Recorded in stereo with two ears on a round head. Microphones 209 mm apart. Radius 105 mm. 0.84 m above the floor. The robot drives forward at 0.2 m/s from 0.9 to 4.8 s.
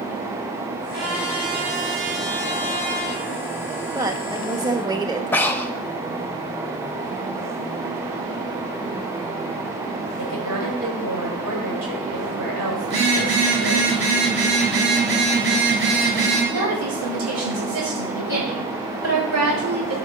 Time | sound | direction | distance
0.9 | a trumpet | 45° right (ahead or behind) | 3.5 m
4.0 | a woman speaking | 15° right (ahead or behind) | 1.0 m
5.3 | breathing | 10° left (ahead or behind) | 0.7 m
10.2 | a woman speaking | 65° right (ahead or behind) | 4.5 m
12.8 | a phone buzzing | 50° right (ahead or behind) | 3.5 m
16.5 | a woman speaking | 65° right (ahead or behind) | 6 m